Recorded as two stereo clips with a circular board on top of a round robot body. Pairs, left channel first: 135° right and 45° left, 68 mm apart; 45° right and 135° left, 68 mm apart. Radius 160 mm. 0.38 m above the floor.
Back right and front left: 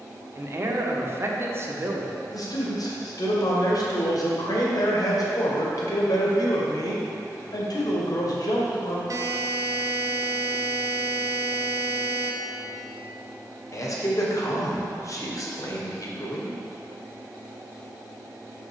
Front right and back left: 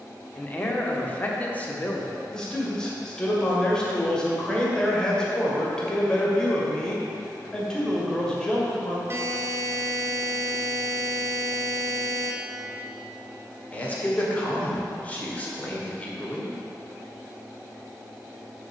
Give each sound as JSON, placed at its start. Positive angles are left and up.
{"t": 0.3, "sound": "a man speaking", "azimuth_deg": 15, "distance_m": 1.4}
{"t": 2.3, "sound": "a man speaking", "azimuth_deg": -125, "distance_m": 1.9}
{"t": 9.1, "sound": "a buzzer", "azimuth_deg": 80, "distance_m": 0.8}
{"t": 13.7, "sound": "a man speaking", "azimuth_deg": -110, "distance_m": 1.9}